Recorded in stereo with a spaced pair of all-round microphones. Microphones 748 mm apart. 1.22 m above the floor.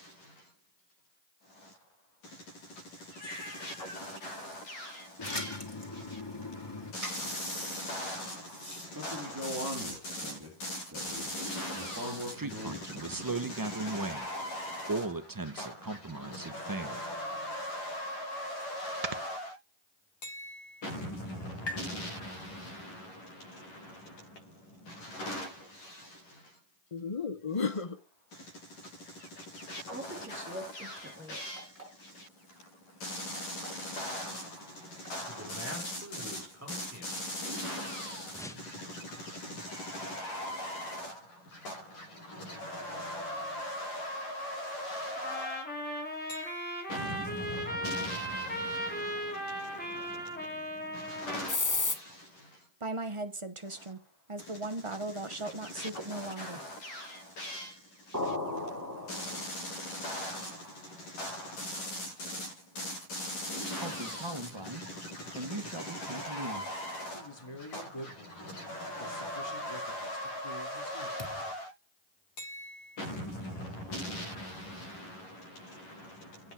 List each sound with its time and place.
3.2 s a baby crying: 5° right (ahead or behind), 4.5 m
5.2 s a splash: 35° left (ahead or behind), 1.7 m
7.0 s a running tap: 50° right (ahead or behind), 5 m
8.9 s a man speaking: 30° right (ahead or behind), 3 m
12.3 s a man speaking: 30° right (ahead or behind), 0.7 m
19.0 s snoring: 60° right (ahead or behind), 0.8 m
21.7 s tapping: 35° left (ahead or behind), 3 m
26.9 s laughter: 50° left (ahead or behind), 1.0 m
29.9 s a woman speaking: 15° right (ahead or behind), 3 m
31.6 s an alarm clock: 55° right (ahead or behind), 5 m
35.3 s a man speaking: 20° right (ahead or behind), 4.5 m
38.3 s a whoosh: 5° left (ahead or behind), 0.8 m
45.2 s a trumpet: 15° left (ahead or behind), 2.5 m
51.5 s a hiss: 25° left (ahead or behind), 0.8 m
52.8 s a woman speaking: 45° right (ahead or behind), 1.1 m
58.1 s an explosion: 25° right (ahead or behind), 3.5 m
63.8 s a man speaking: 40° right (ahead or behind), 1.4 m
67.1 s a man speaking: 35° left (ahead or behind), 2.5 m
71.2 s a thud: 45° left (ahead or behind), 2 m